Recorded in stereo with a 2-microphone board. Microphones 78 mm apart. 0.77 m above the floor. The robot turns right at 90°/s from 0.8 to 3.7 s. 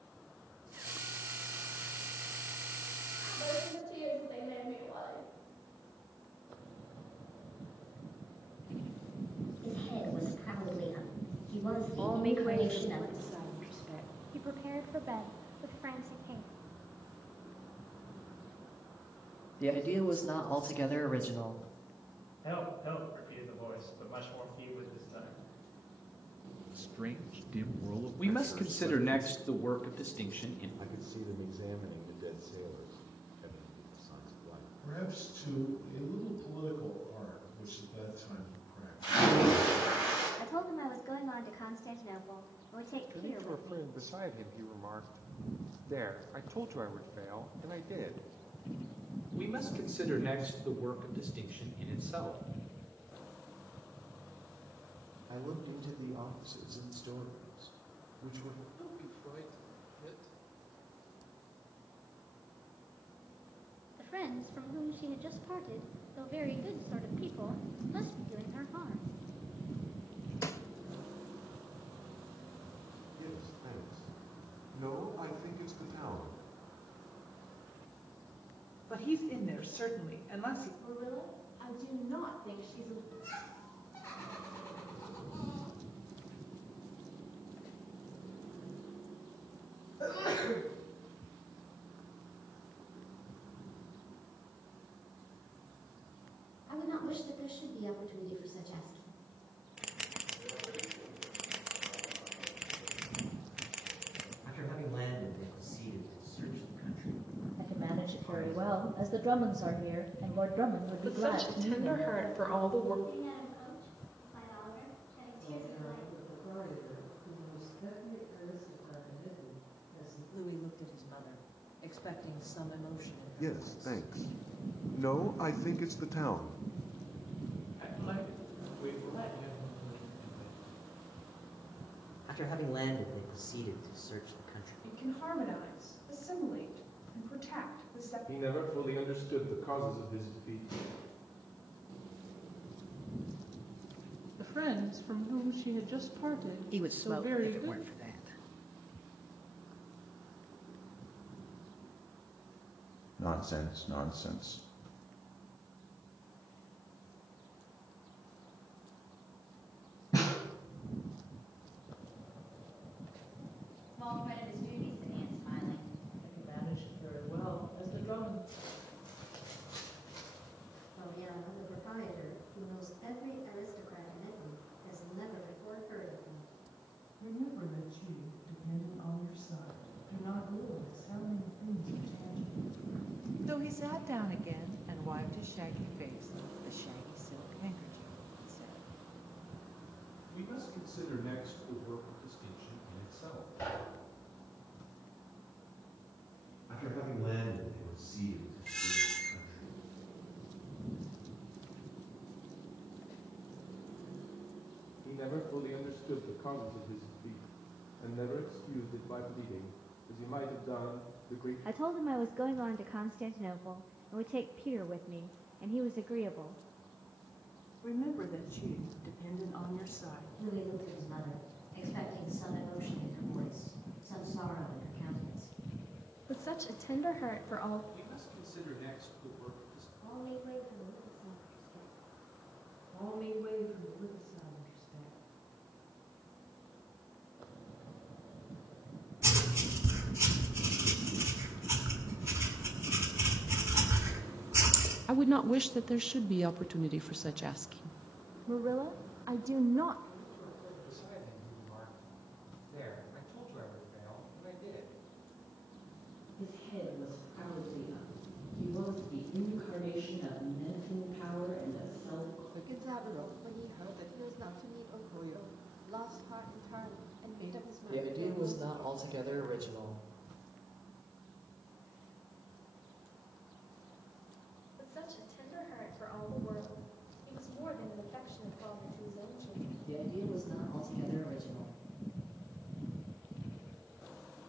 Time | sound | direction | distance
3.2 | a woman speaking | 35° left | 3.5 m
9.6 | a woman speaking | 20° left (ahead or behind) | 4.5 m
12.0 | a woman speaking | 10° right (ahead or behind) | 1.8 m
14.3 | a woman speaking | 35° right (ahead or behind) | 1.4 m
19.6 | a man speaking | 25° left (ahead or behind) | 1.6 m
22.4 | a man speaking | 75° left (ahead or behind) | 4.5 m
26.7 | a man speaking | 20° right (ahead or behind) | 0.9 m
28.2 | a man speaking | 25° left (ahead or behind) | 1.3 m
30.8 | a man speaking | 70° right (ahead or behind) | 1.8 m
34.8 | a man speaking | 35° left (ahead or behind) | 6.5 m
39.0 | a splash | 75° left (ahead or behind) | 6 m
40.4 | a woman speaking | 45° left (ahead or behind) | 1.8 m
43.1 | a man speaking | 40° right (ahead or behind) | 1.0 m
49.4 | a man speaking | 15° right (ahead or behind) | 2.5 m
55.3 | a man speaking | 75° right (ahead or behind) | 1.8 m
58.8 | a woman speaking | 15° left (ahead or behind) | 3 m
64.0 | a woman speaking | 20° right (ahead or behind) | 1.3 m
70.4 | a snare drum | 40° left (ahead or behind) | 0.6 m
73.2 | a man speaking | 70° right (ahead or behind) | 3 m
78.9 | a woman speaking | 25° left (ahead or behind) | 2 m
80.8 | a woman speaking | 70° left (ahead or behind) | 7 m
83.1 | laughter | 40° left (ahead or behind) | 7 m
90.0 | a sneeze | 65° left (ahead or behind) | 4 m
96.7 | a woman speaking | 80° left | 5.5 m
99.8 | a bell | 10° right (ahead or behind) | 0.7 m
104.5 | a man speaking | 35° left (ahead or behind) | 8 m
107.6 | a woman speaking | 45° right (ahead or behind) | 1.3 m
111.0 | a woman speaking | 5° left (ahead or behind) | 3 m
113.1 | a woman speaking | 35° left (ahead or behind) | 6 m
115.4 | a woman speaking | 55° left (ahead or behind) | 9 m
120.3 | a woman speaking | 55° left (ahead or behind) | 1.7 m
123.4 | a man speaking | 40° left (ahead or behind) | 0.8 m
127.8 | a woman speaking | 80° left | 6 m
132.3 | a man speaking | 60° left (ahead or behind) | 1.6 m
134.8 | a woman speaking | 45° left (ahead or behind) | 5 m
138.3 | a man speaking | 40° left (ahead or behind) | 2.5 m
140.7 | an explosion | 60° left (ahead or behind) | 6.5 m
144.4 | a woman speaking | 45° right (ahead or behind) | 1.2 m
146.7 | a man speaking | 20° right (ahead or behind) | 0.7 m
153.2 | a man speaking | 55° left (ahead or behind) | 0.9 m
160.1 | a snare drum | 50° left (ahead or behind) | 4.5 m
164.0 | a woman speaking | 40° left (ahead or behind) | 5.5 m
166.2 | a woman speaking | 45° left (ahead or behind) | 4 m
168.5 | footsteps | 75° left (ahead or behind) | 3 m
171.0 | a woman speaking | 60° left (ahead or behind) | 8 m
177.2 | a woman speaking | 75° left (ahead or behind) | 5 m
183.5 | a woman speaking | 35° right (ahead or behind) | 1.1 m
190.3 | a man speaking | 70° left (ahead or behind) | 3.5 m
193.6 | knocking | 30° left (ahead or behind) | 4.5 m
196.7 | a man speaking | 45° left (ahead or behind) | 6.5 m
198.7 | a squeak | 10° left (ahead or behind) | 0.6 m
205.1 | a man speaking | 55° left (ahead or behind) | 1.5 m
211.7 | a woman speaking | 20° right (ahead or behind) | 0.6 m
217.8 | a woman speaking | 30° left (ahead or behind) | 2 m
220.4 | a woman speaking | 35° left (ahead or behind) | 8.5 m
226.3 | a woman speaking | 40° left (ahead or behind) | 1.0 m
227.9 | a man speaking | 55° left (ahead or behind) | 5.5 m
230.0 | a woman speaking | 80° left | 5 m
232.9 | a woman speaking | 15° left (ahead or behind) | 3.5 m
239.2 | writing | 35° right (ahead or behind) | 1.8 m
245.1 | a woman speaking | 5° right (ahead or behind) | 0.5 m
248.5 | a woman speaking | 45° right (ahead or behind) | 0.8 m
250.0 | a man speaking | 55° left (ahead or behind) | 8.5 m
256.4 | a woman speaking | 45° left (ahead or behind) | 6 m
262.5 | a woman speaking | 60° right (ahead or behind) | 1.5 m
267.9 | a man speaking | 80° right | 2.5 m
274.8 | a woman speaking | 40° left (ahead or behind) | 3 m
279.8 | a man speaking | 65° left (ahead or behind) | 7.5 m